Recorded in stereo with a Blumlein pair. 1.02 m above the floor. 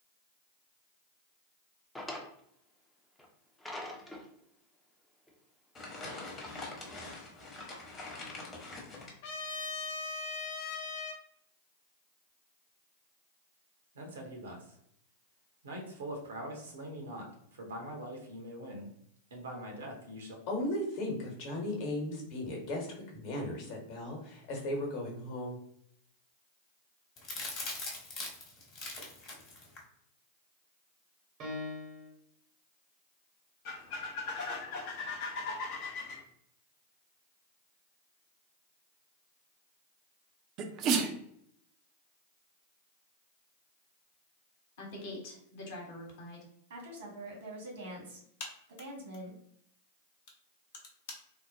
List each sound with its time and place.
1.9 s a drawer: 5° left, 0.6 m
5.8 s crumpling: 20° left, 1.0 m
9.2 s a trumpet: 50° left, 0.5 m
13.9 s a man speaking: 65° right, 0.9 m
20.5 s a woman speaking: 45° left, 1.1 m
27.2 s a crack: 35° left, 1.2 m
31.4 s a piano: 35° right, 0.8 m
33.6 s a squeak: 45° left, 0.7 m
40.6 s a sneeze: 35° right, 0.5 m
44.8 s a woman speaking: 55° left, 1.2 m
46.7 s a woman speaking: 60° right, 1.2 m
48.4 s a crack: 50° left, 0.8 m